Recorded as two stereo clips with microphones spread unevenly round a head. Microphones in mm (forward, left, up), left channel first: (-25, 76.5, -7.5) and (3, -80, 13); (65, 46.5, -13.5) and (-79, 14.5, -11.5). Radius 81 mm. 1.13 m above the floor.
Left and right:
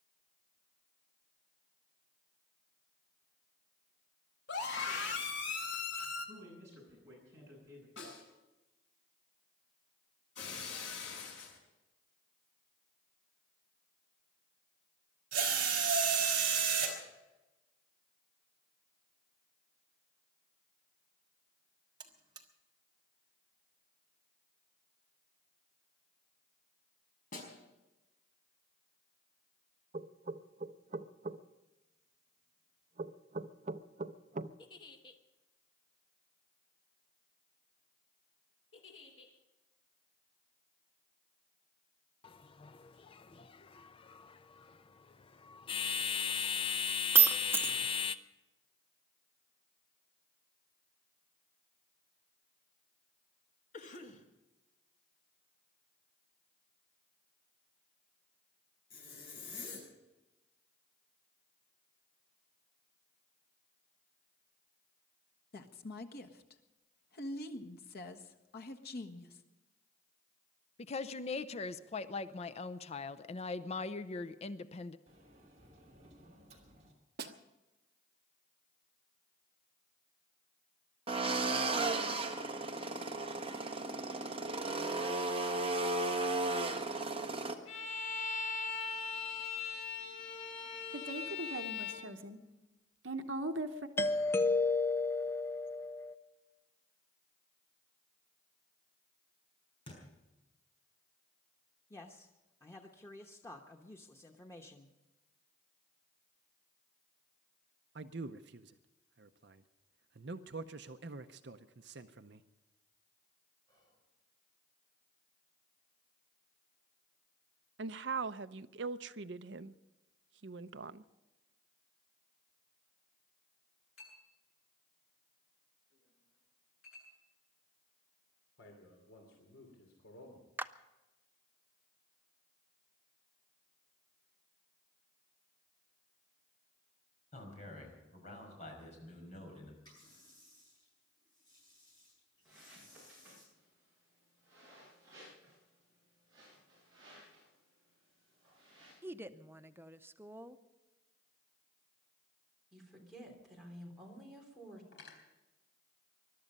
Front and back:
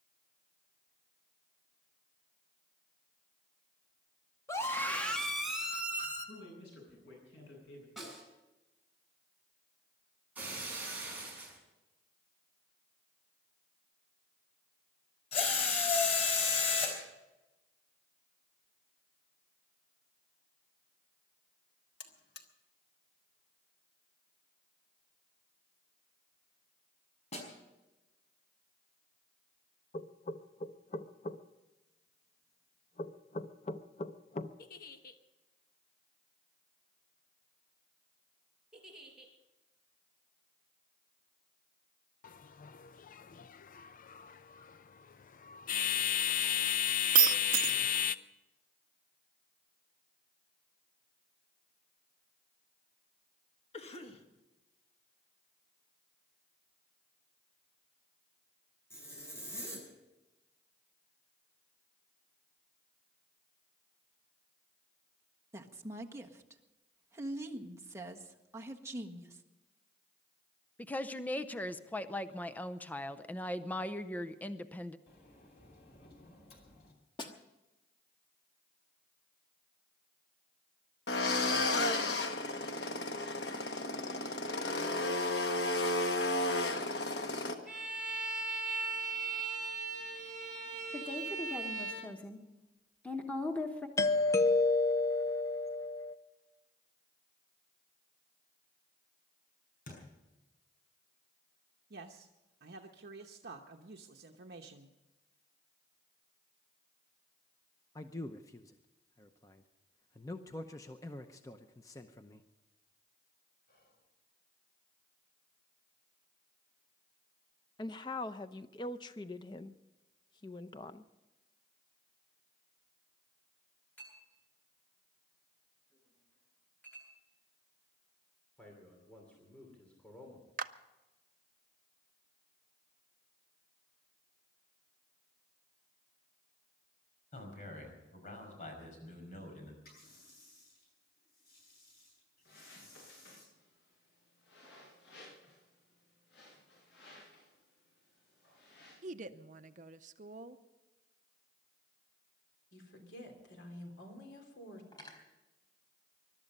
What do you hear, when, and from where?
4.5 s a scream: 80° left, 2 m; by 6.3 s 120° left, 2.5 m
6.3 s a man speaking: 5° right, 9.5 m
8.0 s a snare drum: 100° left, 8.5 m
10.3 s breaking glass: 115° left, 5.5 m
15.3 s a drill: 45° right, 4 m
22.0 s a buzzer: 15° right, 1.4 m
27.3 s a snare drum: 55° left, 5.5 m
29.9 s knocking: 35° right, 0.6 m
34.6 s a giggle: 35° left, 1.2 m
38.7 s a giggle: 105° left, 3.5 m
42.2 s a bell: 45° left, 0.6 m
47.1 s breaking glass: 150° right, 0.7 m
53.7 s a cough: 60° left, 2 m
58.9 s a zipper: 85° left, 8 m
65.5 s a woman speaking: 120° left, 1.6 m
70.8 s a woman speaking: 85° left, 0.7 m
75.1 s a sliding door: 25° right, 3 m
77.2 s a snare drum: 50° right, 1.2 m
81.1 s a drill: 20° right, 1.4 m
87.7 s a violin: 105° left, 7.5 m
90.9 s a woman speaking: 70° right, 1.0 m
94.0 s a doorbell: 60° left, 0.7 m
99.9 s a thud: 40° left, 6 m
101.9 s a man speaking: 175° left, 1.0 m
108.0 s a man speaking: 60° right, 0.6 m
113.7 s whispering: 30° left, 5.5 m
117.8 s a woman speaking: 55° right, 0.5 m
124.0 s a clink: 90° left, 10 m
128.6 s a man speaking: 95° left, 3 m
130.6 s a clap: 160° right, 0.5 m
137.3 s a man speaking: 50° left, 5.5 m
139.8 s a running tap: 35° left, 10 m
142.4 s footsteps: 5° left, 8.5 m; by 148.9 s 20° right, 11.5 m
149.0 s a woman speaking: 160° right, 0.7 m
152.7 s a woman speaking: 10° left, 3.5 m
154.9 s cutlery clinking: 75° left, 3.5 m